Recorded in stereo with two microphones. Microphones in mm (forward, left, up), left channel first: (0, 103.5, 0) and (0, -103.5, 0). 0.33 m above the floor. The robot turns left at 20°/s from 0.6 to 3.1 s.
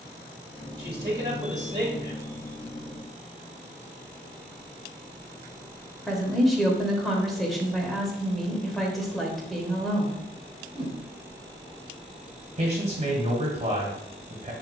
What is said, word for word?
She's taken up with a snake now. Presently, she opened the conversation by asking me if I disliked being alone. Patience made no reply,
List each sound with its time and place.
0.8 s a man speaking: 25° right (ahead or behind), 1.1 m; by 2.2 s 35° right (ahead or behind), 1.1 m
6.1 s a woman speaking: centre (ahead or behind), 0.8 m
10.7 s a whoosh: 45° left (ahead or behind), 1.8 m
12.6 s a man speaking: 35° right (ahead or behind), 1.5 m